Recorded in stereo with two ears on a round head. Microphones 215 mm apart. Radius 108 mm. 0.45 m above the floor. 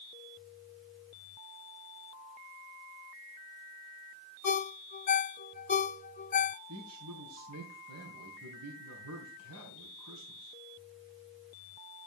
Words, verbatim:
Each little snake family could have eaten a herd of cattle at Christmas.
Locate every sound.
4.4 s a ringtone: 30° left (ahead or behind), 0.5 m
6.7 s a man speaking: 70° right (ahead or behind), 4 m